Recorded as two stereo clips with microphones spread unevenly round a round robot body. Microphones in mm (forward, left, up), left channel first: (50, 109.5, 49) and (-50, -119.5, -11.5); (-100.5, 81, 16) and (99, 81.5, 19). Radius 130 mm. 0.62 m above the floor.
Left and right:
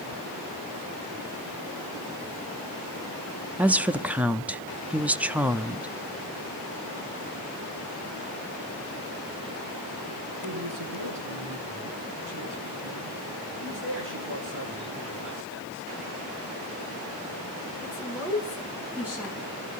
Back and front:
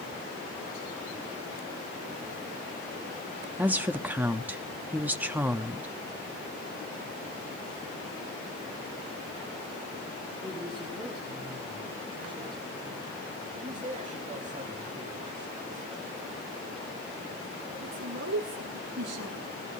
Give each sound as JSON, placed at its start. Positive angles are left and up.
{"t": 3.6, "sound": "a woman speaking", "azimuth_deg": -75, "distance_m": 0.7}
{"t": 10.4, "sound": "a woman speaking", "azimuth_deg": -95, "distance_m": 9.5}
{"t": 13.6, "sound": "a man speaking", "azimuth_deg": -75, "distance_m": 8.0}
{"t": 17.8, "sound": "a woman speaking", "azimuth_deg": -30, "distance_m": 6.5}